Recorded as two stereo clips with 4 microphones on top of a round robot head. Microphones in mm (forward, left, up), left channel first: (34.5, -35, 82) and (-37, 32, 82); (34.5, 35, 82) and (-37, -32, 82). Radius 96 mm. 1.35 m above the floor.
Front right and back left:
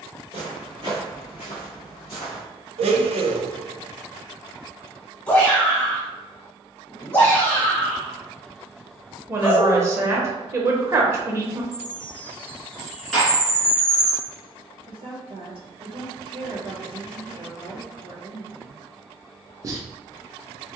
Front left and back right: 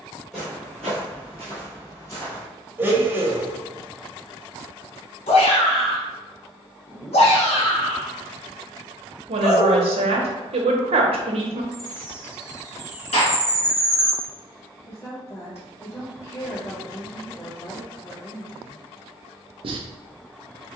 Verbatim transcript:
Whenever I sat, it would crouch beneath my... Without that, I don't care about the world or anything.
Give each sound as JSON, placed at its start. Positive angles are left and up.
{"t": 0.3, "sound": "footsteps", "azimuth_deg": 130, "distance_m": 1.5}
{"t": 2.8, "sound": "a blender", "azimuth_deg": 155, "distance_m": 0.6}
{"t": 5.3, "sound": "a shout", "azimuth_deg": 35, "distance_m": 1.3}
{"t": 9.3, "sound": "a woman speaking", "azimuth_deg": -160, "distance_m": 0.8}
{"t": 11.7, "sound": "a chime", "azimuth_deg": 140, "distance_m": 1.5}
{"t": 13.1, "sound": "a gunshot", "azimuth_deg": 45, "distance_m": 1.9}
{"t": 14.9, "sound": "a woman speaking", "azimuth_deg": 105, "distance_m": 1.4}
{"t": 19.6, "sound": "writing", "azimuth_deg": -165, "distance_m": 0.6}